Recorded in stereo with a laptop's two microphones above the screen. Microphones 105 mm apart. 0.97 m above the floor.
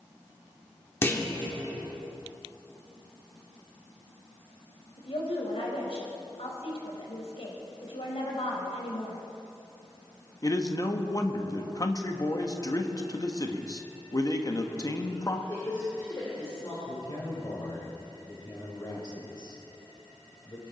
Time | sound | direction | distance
1.0 | a clunk | 25° left (ahead or behind) | 2.5 m
5.0 | a woman speaking | 70° left (ahead or behind) | 4 m
10.4 | a man speaking | 35° left (ahead or behind) | 1.0 m
15.5 | a woman speaking | 35° left (ahead or behind) | 3 m
16.9 | a man speaking | 45° left (ahead or behind) | 5 m